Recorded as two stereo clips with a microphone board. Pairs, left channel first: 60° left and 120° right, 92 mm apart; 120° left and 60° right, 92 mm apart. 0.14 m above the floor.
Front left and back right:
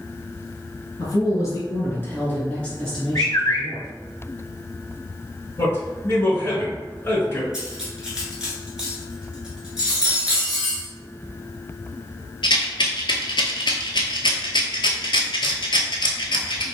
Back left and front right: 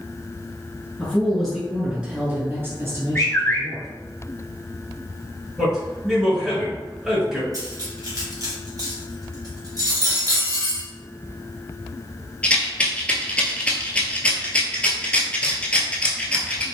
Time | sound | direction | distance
1.0 | a man speaking | 45° left | 1.4 m
3.1 | a bird | 65° left | 0.6 m
5.6 | a man speaking | 20° left | 1.5 m
7.5 | cutlery clinking | 40° right | 1.3 m
12.4 | a rattle | 45° left | 0.7 m